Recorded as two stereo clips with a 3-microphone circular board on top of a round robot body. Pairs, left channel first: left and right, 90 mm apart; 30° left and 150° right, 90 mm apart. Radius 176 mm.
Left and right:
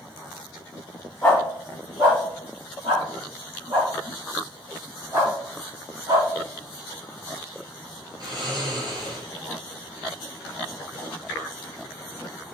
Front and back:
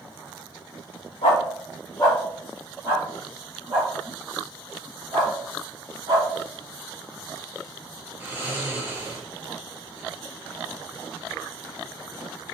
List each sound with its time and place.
1.2 s a dog barking: 10° left, 0.8 m; by 6.3 s 135° right, 2 m
8.2 s snoring: 90° right, 1.3 m